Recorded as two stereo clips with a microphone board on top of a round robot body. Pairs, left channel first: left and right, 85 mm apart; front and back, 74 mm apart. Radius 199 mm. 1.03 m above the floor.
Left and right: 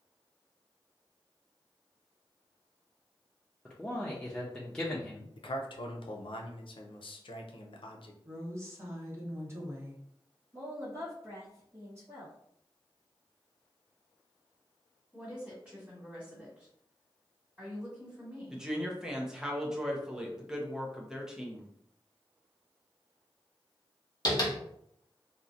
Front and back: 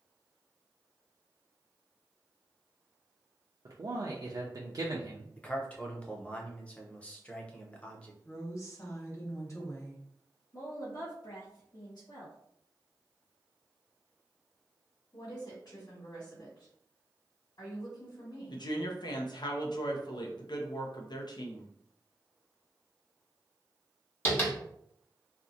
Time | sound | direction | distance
3.6 | a man speaking | 170° left | 0.6 m
5.4 | a man speaking | 75° left | 0.5 m
8.2 | a woman speaking | 35° right | 1.2 m
10.5 | a woman speaking | 30° right | 1.0 m
15.1 | a woman speaking | 5° right | 1.6 m
18.5 | a woman speaking | 5° right | 0.5 m
24.2 | tapping | 55° left | 1.1 m